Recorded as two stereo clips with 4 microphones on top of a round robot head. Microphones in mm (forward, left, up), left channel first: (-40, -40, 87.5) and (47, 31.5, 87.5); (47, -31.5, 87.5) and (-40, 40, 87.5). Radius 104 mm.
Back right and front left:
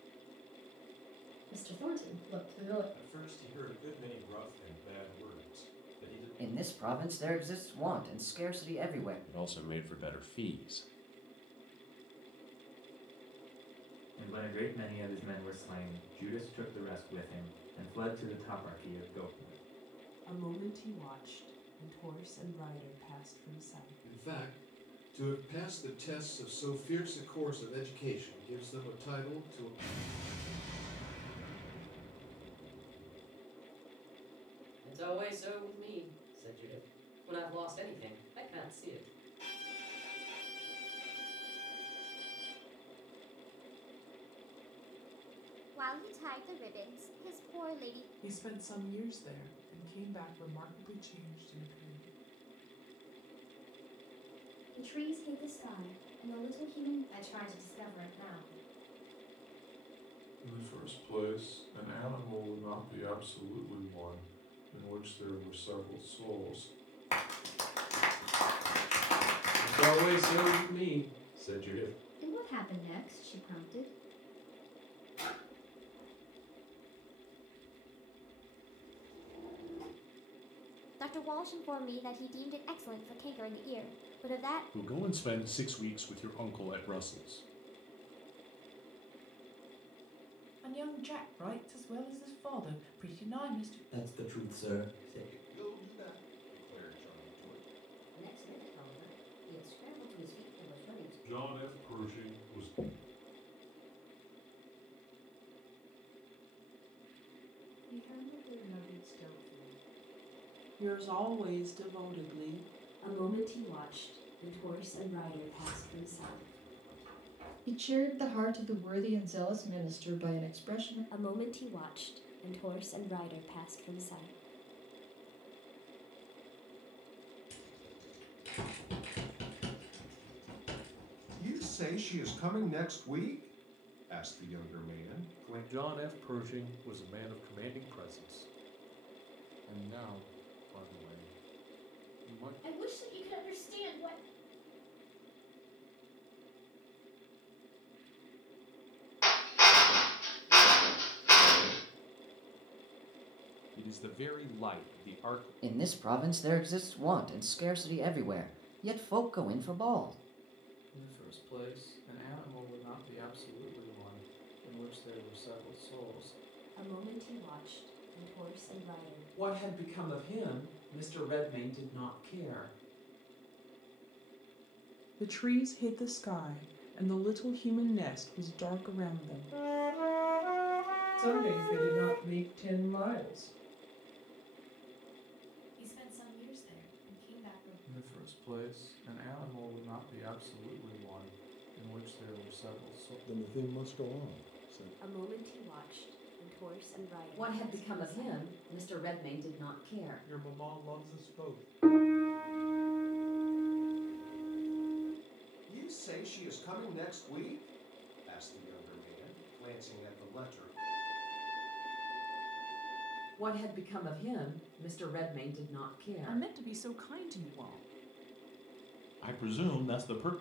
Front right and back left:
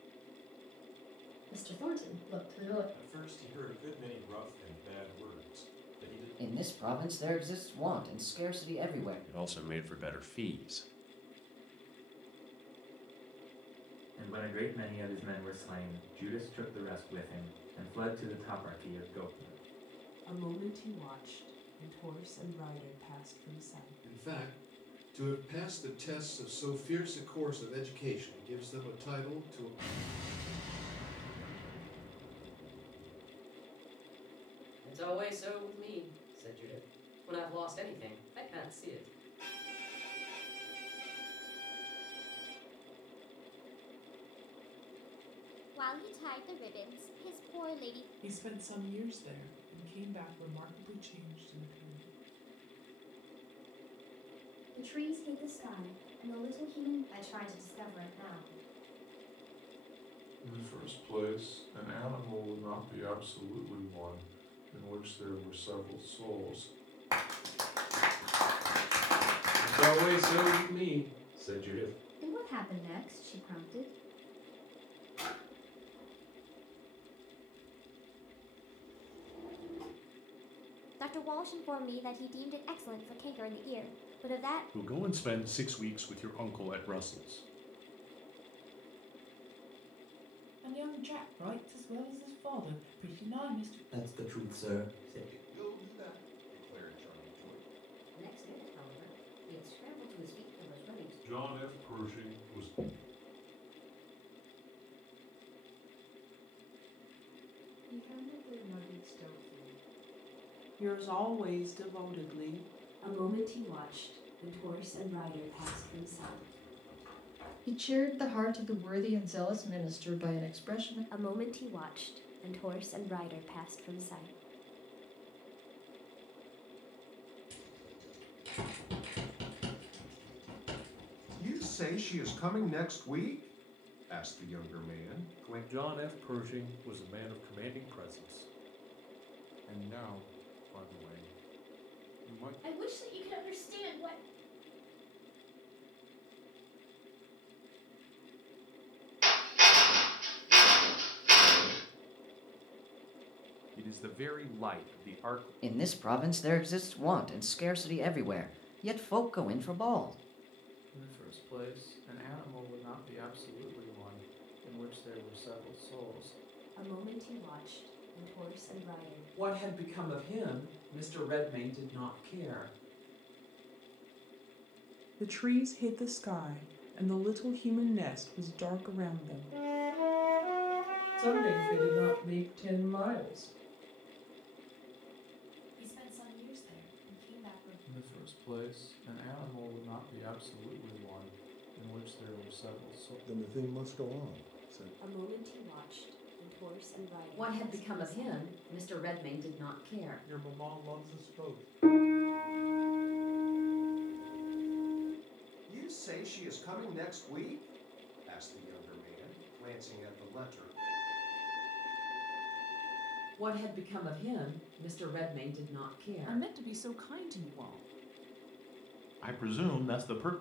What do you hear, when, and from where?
1.5 s a woman speaking: 40° left, 1.5 m
2.9 s a man speaking: 130° right, 2.5 m
6.4 s a man speaking: 105° left, 1.3 m
9.3 s a man speaking: 130° right, 0.6 m
14.2 s a man speaking: 145° right, 1.8 m
20.3 s a woman speaking: 95° right, 1.2 m
24.0 s a man speaking: 130° right, 2.5 m
29.8 s an explosion: 155° right, 2.5 m
34.8 s a woman speaking: 55° left, 2 m
39.4 s a violin: 110° right, 0.9 m
45.8 s a woman speaking: 15° right, 0.6 m
48.2 s a woman speaking: 160° left, 0.9 m
54.8 s a woman speaking: 150° right, 2.5 m
57.1 s a woman speaking: 125° right, 2 m
60.4 s a man speaking: 140° right, 2 m
67.1 s a clap: 160° right, 1.2 m
69.6 s a woman speaking: 140° right, 2.5 m
72.2 s a woman speaking: 150° right, 1.1 m
75.2 s a drawer: 125° right, 2.5 m
81.0 s a woman speaking: 90° right, 0.7 m
84.7 s a man speaking: 115° right, 0.7 m
90.6 s a woman speaking: 130° left, 1.0 m
93.9 s a man speaking: 140° right, 2 m
95.3 s a man speaking: 160° right, 1.8 m
98.2 s a woman speaking: 120° right, 2 m
101.2 s a man speaking: 130° right, 2.5 m
102.8 s knocking: 140° right, 0.6 m
107.9 s a woman speaking: 140° right, 2.5 m
110.8 s a woman speaking: 35° left, 1.3 m
113.0 s a woman speaking: 160° right, 2.5 m
115.4 s a cupboard door: 25° left, 1.9 m
117.7 s a woman speaking: 55° left, 1.2 m
121.1 s a woman speaking: 120° right, 0.7 m
127.5 s a rattle: 170° right, 1.5 m
131.4 s a man speaking: 40° left, 1.3 m
135.7 s a man speaking: 85° left, 0.7 m
139.7 s a man speaking: 25° left, 0.8 m
142.6 s a woman speaking: 135° right, 2.5 m
149.2 s a drill: 150° left, 0.9 m
153.8 s a man speaking: 145° right, 0.5 m
155.6 s a man speaking: 40° left, 0.7 m
160.9 s a man speaking: 115° right, 1.0 m
166.8 s a woman speaking: 80° left, 1.5 m
169.4 s a woman speaking: 150° right, 2.5 m
175.2 s a woman speaking: 170° right, 0.7 m
179.5 s a flute: 150° left, 1.0 m
181.2 s a woman speaking: 135° right, 2 m
185.8 s a woman speaking: 155° right, 3 m
187.9 s a man speaking: 15° right, 1.1 m
193.3 s a man speaking: 160° right, 0.7 m
195.0 s a woman speaking: 115° left, 0.9 m
197.4 s a woman speaking: 120° right, 1.3 m
200.3 s a woman speaking: 175° right, 0.7 m
201.8 s a piano: 40° right, 0.6 m
205.7 s a man speaking: 165° right, 1.9 m
210.8 s a trumpet: 150° left, 1.2 m
213.4 s a woman speaking: 160° left, 1.1 m
216.3 s a woman speaking: 90° left, 0.5 m
219.2 s a man speaking: 115° right, 0.7 m